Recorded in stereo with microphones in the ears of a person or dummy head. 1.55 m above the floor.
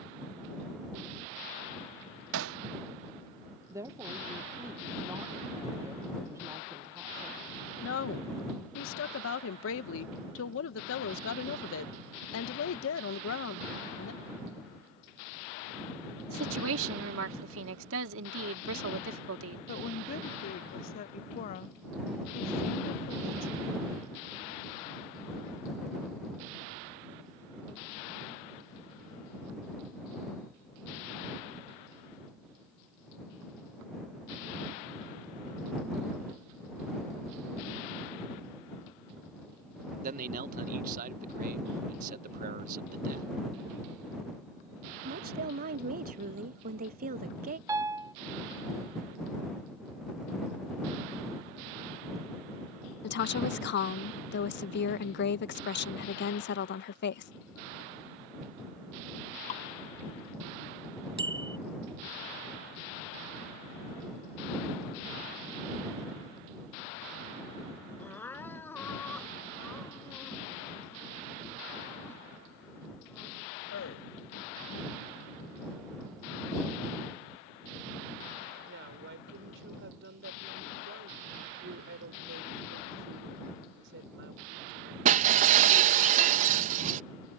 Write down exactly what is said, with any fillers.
Therefore, your fleet is not prepared for Caesar's march into Hexham. No. We stuck about him bravely till one of the fellows got enough of it and lay dead on the ground. The situation, remarked the Phoenix, does indeed bristle with difficulty. But when good fate was set before him, he seemed to forget. Then they knelt on each side of the grave and said the prayers of the dead. Much they'll mind me, truly, when they feel the gate. Natasha was calm, though a severe and grave expression had again settled on her face.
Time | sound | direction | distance
2.3 | hammering | 65° right (ahead or behind) | ?
3.7 | a woman speaking | 15° right (ahead or behind) | ?
7.8 | a woman speaking | 80° left | ?
16.3 | a woman speaking | 75° right (ahead or behind) | ?
19.7 | a woman speaking | 40° left (ahead or behind) | ?
40.0 | a man speaking | 45° right (ahead or behind) | ?
45.0 | a woman speaking | 45° right (ahead or behind) | ?
47.7 | a piano | 20° right (ahead or behind) | ?
53.0 | a woman speaking | 55° left (ahead or behind) | ?
59.5 | dripping | 30° left (ahead or behind) | ?
61.2 | a bicycle bell | 30° right (ahead or behind) | ?
68.0 | crying | 10° left (ahead or behind) | ?
73.7 | a man speaking | 85° left | ?
78.7 | a woman speaking | 65° right (ahead or behind) | ?
85.0 | breaking glass | 40° right (ahead or behind) | ?